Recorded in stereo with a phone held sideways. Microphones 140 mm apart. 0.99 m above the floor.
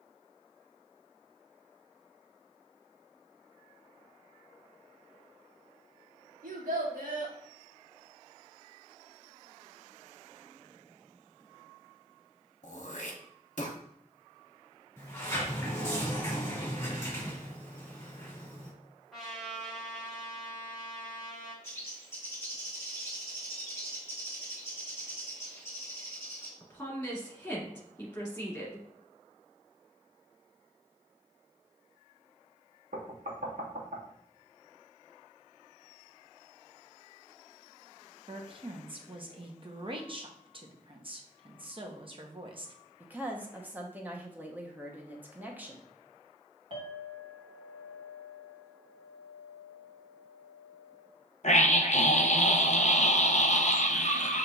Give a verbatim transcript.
You go, girl. Upon this hint, he proceeded. Her appearance was a great shock to the prince, and so was her voice, because of something I have lately heard in its connection.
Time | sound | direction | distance
6.4 | a child speaking | 80° right | 1.5 m
12.6 | throat clearing | 60° left (ahead or behind) | 0.8 m
15.0 | a sliding door | 20° left (ahead or behind) | 2.0 m
19.1 | a trumpet | centre (ahead or behind) | 2 m
21.6 | a bird | 20° left (ahead or behind) | 1.5 m
26.6 | a woman speaking | 15° left (ahead or behind) | 2 m
32.9 | knocking | 80° right | 0.9 m
38.3 | a woman speaking | 40° right (ahead or behind) | 0.8 m
43.0 | a woman speaking | 15° right (ahead or behind) | 0.7 m
46.7 | a clink | 40° right (ahead or behind) | 2 m
51.4 | a scream | 55° left (ahead or behind) | 0.7 m